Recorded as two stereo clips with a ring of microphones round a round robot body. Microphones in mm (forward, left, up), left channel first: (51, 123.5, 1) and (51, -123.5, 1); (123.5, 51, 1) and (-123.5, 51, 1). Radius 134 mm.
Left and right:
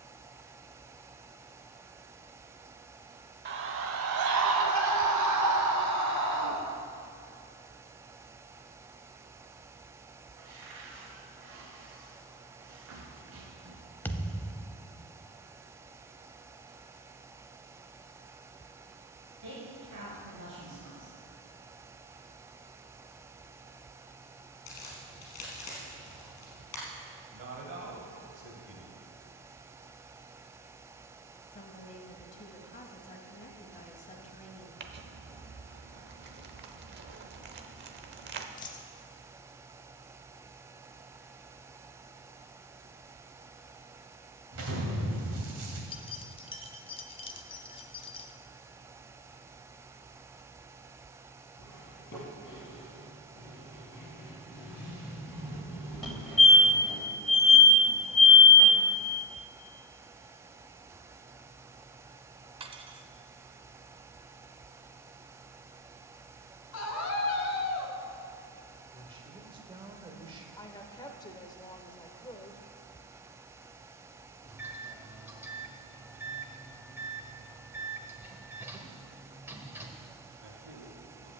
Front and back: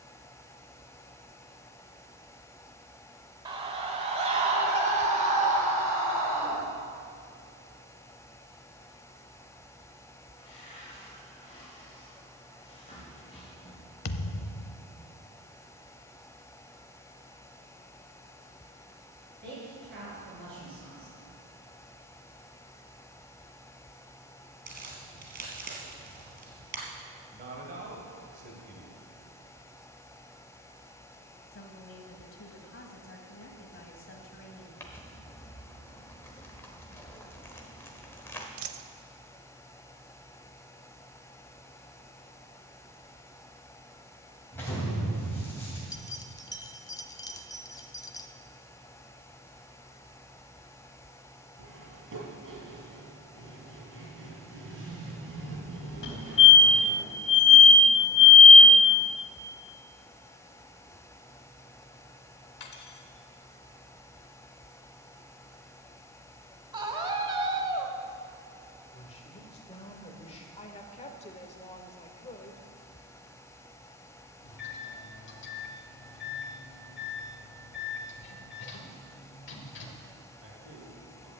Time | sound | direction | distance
3.5 | a scream | 115° right | 1.0 m
10.4 | a cupboard door | 70° right | 3.5 m
14.1 | a thud | 5° left | 0.7 m
19.4 | a woman speaking | 125° right | 5.5 m
24.7 | a crack | 130° left | 3.5 m
27.3 | a man speaking | 130° right | 1.8 m
31.5 | a woman speaking | 30° left | 1.9 m
34.8 | crumpling | 75° right | 0.9 m
38.6 | a dropped coin | 150° left | 0.8 m
44.5 | an explosion | 80° right | 2.5 m
45.9 | keys jangling | 55° left | 0.5 m
51.6 | cutlery clinking | 145° left | 5.5 m
56.0 | a fire alarm | 5° left | 3 m
62.6 | cutlery clinking | 30° right | 0.8 m
66.7 | a scream | 110° left | 2.5 m
68.9 | a man speaking | 40° right | 1.4 m
70.6 | a woman speaking | 35° left | 0.9 m
74.4 | a microwave | 10° right | 1.4 m
80.4 | a man speaking | 140° right | 4.5 m